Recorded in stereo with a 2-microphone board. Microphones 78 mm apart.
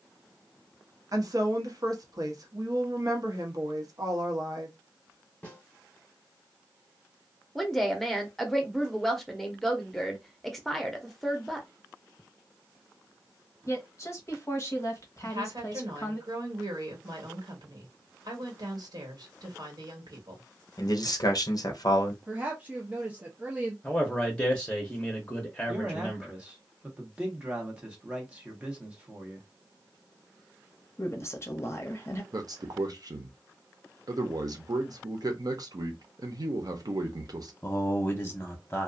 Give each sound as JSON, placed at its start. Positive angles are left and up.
{"t": 1.1, "sound": "a woman speaking", "side_deg": -50, "distance_m": 1.0}
{"t": 5.4, "sound": "a snare drum", "side_deg": 20, "distance_m": 1.3}
{"t": 7.5, "sound": "a woman speaking", "side_deg": 0, "distance_m": 0.7}
{"t": 13.7, "sound": "a woman speaking", "side_deg": 40, "distance_m": 1.0}
{"t": 15.2, "sound": "a woman speaking", "side_deg": -55, "distance_m": 1.5}
{"t": 20.8, "sound": "a man speaking", "side_deg": 55, "distance_m": 0.7}
{"t": 22.3, "sound": "a woman speaking", "side_deg": -20, "distance_m": 0.6}
{"t": 23.8, "sound": "a man speaking", "side_deg": 10, "distance_m": 0.8}
{"t": 25.7, "sound": "a man speaking", "side_deg": -15, "distance_m": 1.0}
{"t": 31.0, "sound": "a woman speaking", "side_deg": 35, "distance_m": 0.6}
{"t": 32.3, "sound": "a man speaking", "side_deg": -55, "distance_m": 0.8}
{"t": 37.6, "sound": "a man speaking", "side_deg": 25, "distance_m": 0.8}